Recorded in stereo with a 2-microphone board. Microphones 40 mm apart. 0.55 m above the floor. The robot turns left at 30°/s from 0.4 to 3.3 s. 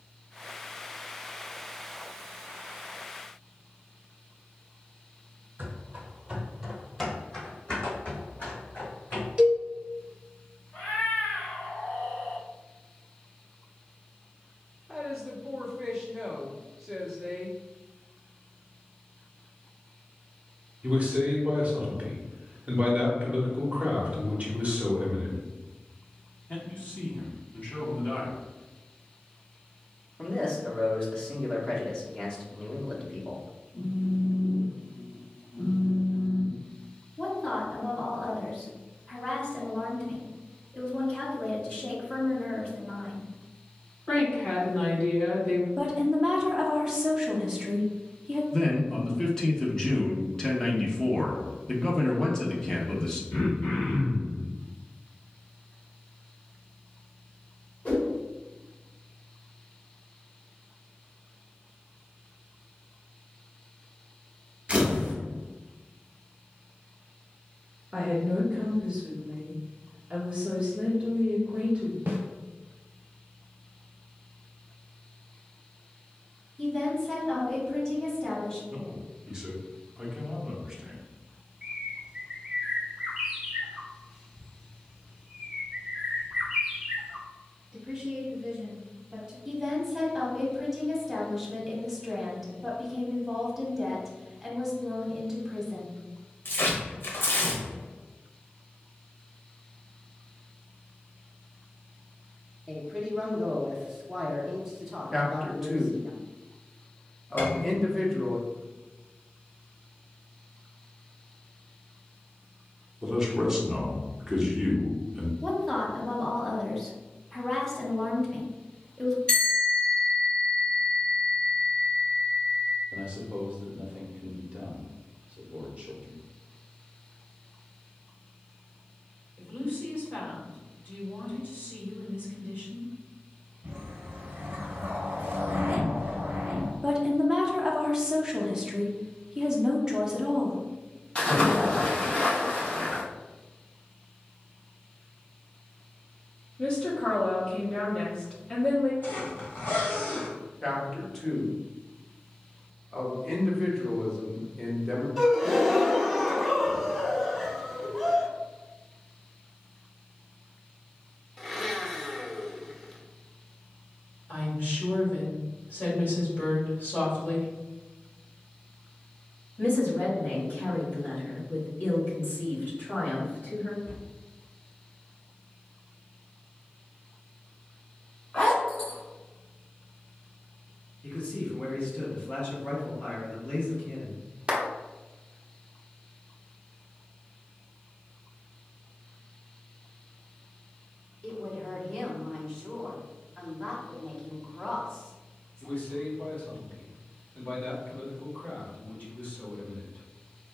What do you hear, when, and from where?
5.6 s running footsteps: 55° right (ahead or behind), 1.1 m; by 9.3 s 50° left (ahead or behind), 2.5 m
9.4 s a cowbell: 30° right (ahead or behind), 0.7 m
10.7 s a cat meowing: 65° left (ahead or behind), 1.7 m
14.9 s a woman speaking: centre (ahead or behind), 0.9 m
20.8 s a man speaking: 35° right (ahead or behind), 0.9 m
26.5 s a man speaking: 40° left (ahead or behind), 1.2 m
30.2 s a man speaking: 20° left (ahead or behind), 0.8 m
33.7 s a phone buzzing: 65° left (ahead or behind), 1.5 m
37.2 s a woman speaking: 25° left (ahead or behind), 1.4 m
44.1 s a woman speaking: 35° left (ahead or behind), 2.0 m
45.8 s a woman speaking: 15° right (ahead or behind), 0.7 m
48.5 s a man speaking: 15° left (ahead or behind), 0.7 m
53.3 s throat clearing: 80° left, 1.2 m
57.9 s a whoosh: 45° left (ahead or behind), 1.4 m
64.7 s a camera shutter: 30° right (ahead or behind), 0.6 m
67.9 s a woman speaking: 35° right (ahead or behind), 1.4 m
72.1 s a snare drum: 55° right (ahead or behind), 1.0 m
76.6 s a woman speaking: 25° left (ahead or behind), 1.7 m
78.7 s a man speaking: 10° right (ahead or behind), 1.0 m
81.6 s a bird: 10° right (ahead or behind), 1.1 m
87.7 s a woman speaking: 20° right (ahead or behind), 1.2 m
89.5 s a woman speaking: 10° right (ahead or behind), 1.0 m
96.5 s tearing paper: 70° left (ahead or behind), 0.7 m
102.7 s a man speaking: 5° right (ahead or behind), 0.6 m
105.1 s a man speaking: 5° left (ahead or behind), 0.8 m
107.4 s a piano: 60° left (ahead or behind), 0.8 m
113.0 s a man speaking: 10° right (ahead or behind), 0.9 m
115.4 s a woman speaking: 5° left (ahead or behind), 0.7 m
119.3 s a bell: 35° left (ahead or behind), 1.8 m
122.9 s a man speaking: 35° right (ahead or behind), 0.9 m
129.4 s a woman speaking: 65° left (ahead or behind), 1.8 m
133.6 s a whoosh: 60° right (ahead or behind), 0.7 m
136.8 s a woman speaking: 15° right (ahead or behind), 0.6 m
141.2 s a splash: 30° left (ahead or behind), 1.0 m
146.6 s a woman speaking: 20° left (ahead or behind), 0.7 m
149.0 s a zipper: 55° left (ahead or behind), 1.2 m
150.6 s a man speaking: 10° left (ahead or behind), 1.0 m
155.2 s a gasp: centre (ahead or behind), 0.6 m
161.4 s a blender: 10° left (ahead or behind), 0.5 m
164.3 s a woman speaking: 65° left (ahead or behind), 2.0 m
169.6 s a woman speaking: 65° left (ahead or behind), 1.9 m
173.8 s a cupboard door: 80° left, 1.9 m
178.3 s a zipper: 35° left (ahead or behind), 1.4 m
181.0 s a man speaking: 30° left (ahead or behind), 1.2 m
184.5 s a clap: 30° right (ahead or behind), 0.7 m
191.2 s a woman speaking: 20° left (ahead or behind), 1.2 m
195.6 s a man speaking: 50° left (ahead or behind), 1.5 m